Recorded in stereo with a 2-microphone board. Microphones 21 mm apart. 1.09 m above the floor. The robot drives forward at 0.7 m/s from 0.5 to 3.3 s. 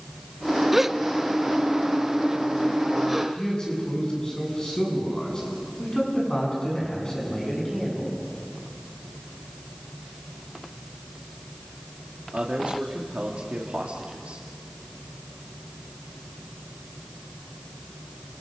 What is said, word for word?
Can't suppose himself civilized. We took the box to the house and lighted a candle. Others were compelled to give hostages.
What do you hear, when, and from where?
0.7 s a gasp: 10° right (ahead or behind), 0.7 m; by 3.3 s 5° right (ahead or behind), 2.5 m
3.4 s a man speaking: 30° left (ahead or behind), 9 m
5.8 s a man speaking: 30° left (ahead or behind), 8.5 m
12.3 s a man speaking: 75° right (ahead or behind), 2.5 m